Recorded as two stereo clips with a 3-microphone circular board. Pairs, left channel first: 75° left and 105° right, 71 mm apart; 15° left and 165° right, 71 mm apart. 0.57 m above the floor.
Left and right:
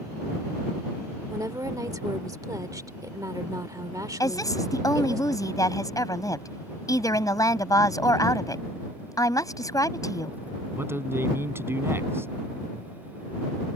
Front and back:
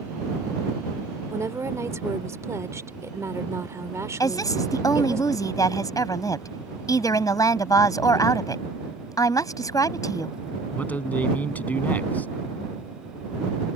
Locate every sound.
1.3 s a woman speaking: 130° right
4.2 s a woman speaking: 45° left
10.8 s a man speaking: 50° right